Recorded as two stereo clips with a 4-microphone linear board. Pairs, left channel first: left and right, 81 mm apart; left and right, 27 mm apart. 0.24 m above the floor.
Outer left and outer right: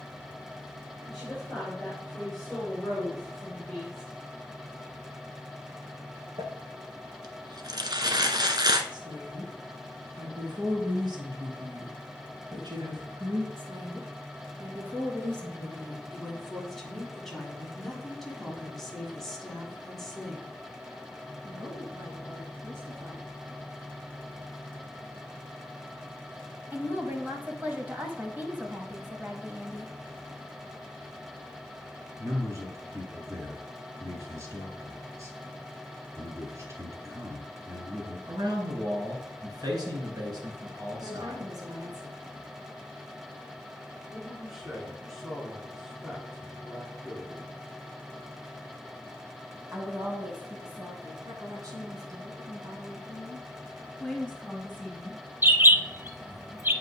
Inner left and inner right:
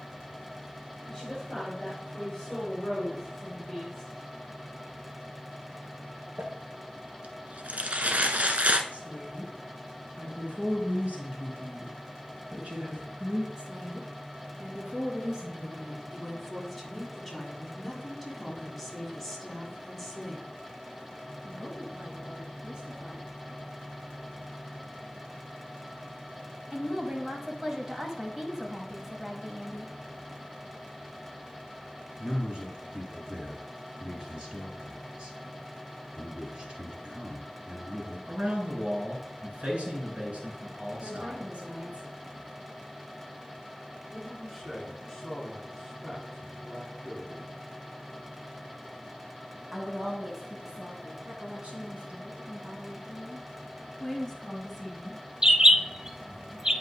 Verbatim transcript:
I should have found that through Saw Road from the beast. So, and before losing the view, but you have great sight, and before losing the view, he went forth to meet the giant with nothing to help him save his staff and sling. I hope you find the other crucified. And you will bring lots of pleasure to us by being so happy, said Raggedy Andy. Numbers of people there made historical things from which to come and live around the wall and facing the basement from all sides. What did you say? You saw that spat in the black building. I would always speak softly. Recollection is very combined. Williams called this evening.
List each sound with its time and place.
1.1 s a woman speaking: centre (ahead or behind), 4 m
6.4 s crumpling: 65° right (ahead or behind), 0.7 m
8.9 s a woman speaking: 65° right (ahead or behind), 2.5 m
13.6 s a woman speaking: 35° right (ahead or behind), 3.5 m
16.1 s a woman speaking: 5° left (ahead or behind), 1.8 m
21.4 s a woman speaking: 30° right (ahead or behind), 1.9 m
26.7 s a woman speaking: 25° right (ahead or behind), 1.0 m
32.2 s a man speaking: 40° right (ahead or behind), 2 m
38.3 s a man speaking: 55° right (ahead or behind), 2.5 m
41.0 s a woman speaking: 55° right (ahead or behind), 2.5 m
44.1 s a man speaking: 5° right (ahead or behind), 2.5 m
49.7 s a woman speaking: 25° right (ahead or behind), 1.2 m
51.2 s a woman speaking: 50° right (ahead or behind), 1.8 m
54.0 s a woman speaking: 10° left (ahead or behind), 1.9 m
55.4 s a bird: 30° right (ahead or behind), 0.5 m